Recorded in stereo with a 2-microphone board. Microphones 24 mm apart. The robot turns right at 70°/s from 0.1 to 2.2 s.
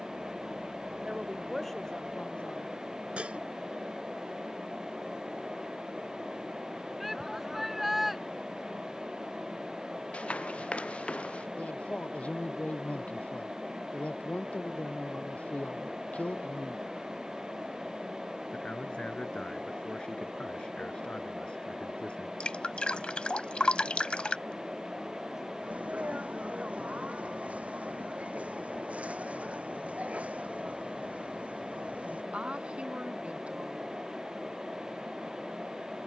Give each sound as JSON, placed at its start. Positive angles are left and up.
{"t": 1.0, "sound": "a woman speaking", "azimuth_deg": -35}
{"t": 3.2, "sound": "dishes clattering", "side_deg": -60}
{"t": 7.0, "sound": "a shout", "side_deg": -10}
{"t": 10.1, "sound": "running footsteps", "side_deg": 60}
{"t": 11.6, "sound": "a man speaking", "side_deg": 80}
{"t": 18.5, "sound": "a man speaking", "side_deg": 50}
{"t": 22.4, "sound": "dripping", "side_deg": 55}
{"t": 25.6, "sound": "a sneeze", "side_deg": -80}
{"t": 32.3, "sound": "a woman speaking", "side_deg": -60}